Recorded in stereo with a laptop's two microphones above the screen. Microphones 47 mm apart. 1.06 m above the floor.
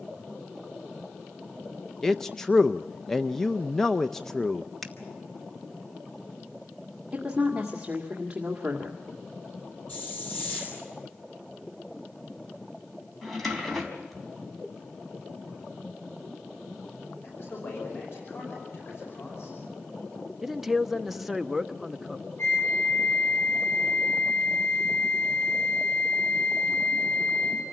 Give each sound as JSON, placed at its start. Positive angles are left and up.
{"t": 2.0, "sound": "a man speaking", "side_deg": 10, "distance_m": 0.5}
{"t": 4.8, "sound": "a finger snap", "side_deg": 0, "distance_m": 2.5}
{"t": 7.1, "sound": "a woman speaking", "side_deg": -25, "distance_m": 2.0}
{"t": 9.9, "sound": "a hiss", "side_deg": 40, "distance_m": 4.5}
{"t": 13.2, "sound": "a drawer", "side_deg": 0, "distance_m": 4.5}
{"t": 17.2, "sound": "a man speaking", "side_deg": 55, "distance_m": 5.5}
{"t": 20.4, "sound": "a man speaking", "side_deg": -5, "distance_m": 0.7}
{"t": 22.4, "sound": "a flute", "side_deg": 60, "distance_m": 7.0}